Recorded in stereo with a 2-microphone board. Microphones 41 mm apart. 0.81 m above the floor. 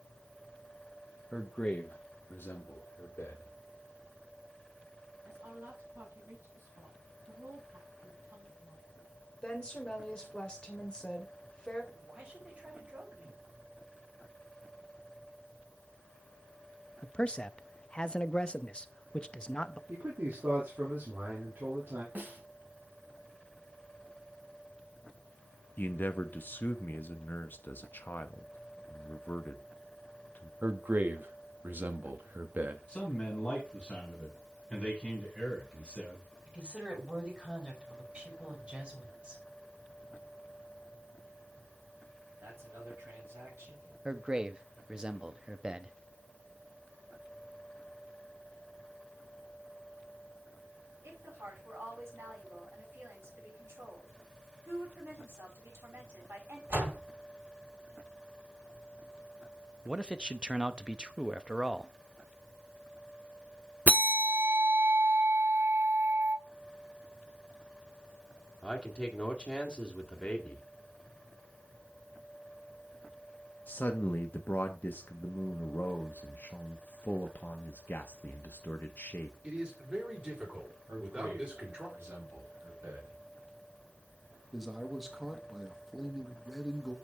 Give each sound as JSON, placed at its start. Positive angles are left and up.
{"t": 1.3, "sound": "a man speaking", "side_deg": 5, "distance_m": 1.0}
{"t": 5.2, "sound": "a woman speaking", "side_deg": -80, "distance_m": 6.0}
{"t": 9.4, "sound": "a woman speaking", "side_deg": 20, "distance_m": 2.5}
{"t": 11.9, "sound": "a man speaking", "side_deg": -40, "distance_m": 4.0}
{"t": 17.0, "sound": "a man speaking", "side_deg": 20, "distance_m": 0.6}
{"t": 19.9, "sound": "a man speaking", "side_deg": -65, "distance_m": 2.0}
{"t": 22.1, "sound": "a snare drum", "side_deg": -50, "distance_m": 3.5}
{"t": 25.8, "sound": "a man speaking", "side_deg": 50, "distance_m": 0.8}
{"t": 30.6, "sound": "a man speaking", "side_deg": -55, "distance_m": 1.1}
{"t": 32.9, "sound": "a man speaking", "side_deg": 25, "distance_m": 3.5}
{"t": 36.5, "sound": "a woman speaking", "side_deg": -25, "distance_m": 4.5}
{"t": 42.3, "sound": "a man speaking", "side_deg": -80, "distance_m": 5.0}
{"t": 44.0, "sound": "a man speaking", "side_deg": -20, "distance_m": 0.7}
{"t": 51.0, "sound": "a woman speaking", "side_deg": -80, "distance_m": 6.5}
{"t": 56.7, "sound": "a door slam", "side_deg": -60, "distance_m": 5.0}
{"t": 59.9, "sound": "a man speaking", "side_deg": -20, "distance_m": 0.6}
{"t": 63.9, "sound": "a bell", "side_deg": -40, "distance_m": 0.5}
{"t": 68.6, "sound": "a man speaking", "side_deg": 20, "distance_m": 1.2}
{"t": 73.7, "sound": "a man speaking", "side_deg": 50, "distance_m": 0.9}
{"t": 79.4, "sound": "a man speaking", "side_deg": -30, "distance_m": 3.5}
{"t": 80.9, "sound": "a man speaking", "side_deg": -75, "distance_m": 6.0}
{"t": 84.5, "sound": "a man speaking", "side_deg": -5, "distance_m": 1.3}